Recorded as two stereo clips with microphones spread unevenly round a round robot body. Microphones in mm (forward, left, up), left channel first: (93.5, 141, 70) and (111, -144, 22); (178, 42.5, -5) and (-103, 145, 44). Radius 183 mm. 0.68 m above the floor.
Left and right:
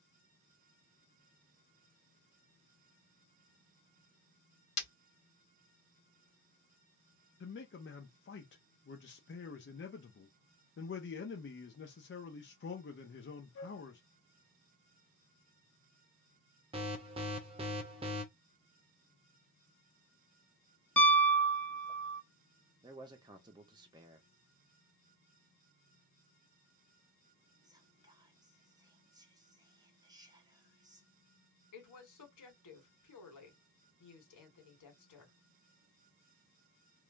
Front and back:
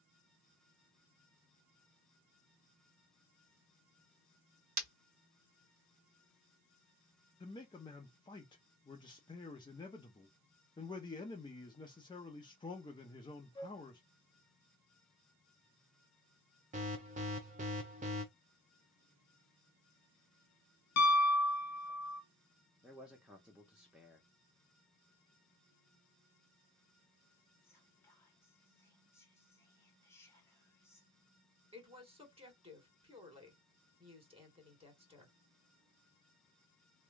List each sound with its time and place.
4.8 s breaking glass: 135° left, 1.7 m
7.4 s a man speaking: 45° left, 0.7 m
13.6 s a flute: 60° left, 1.1 m
16.7 s an alarm: 135° right, 0.5 m
21.0 s a piano: 15° left, 1.0 m
22.8 s a man speaking: 95° right, 0.5 m
27.6 s whispering: 65° right, 1.2 m
31.7 s a woman speaking: 85° left, 2.0 m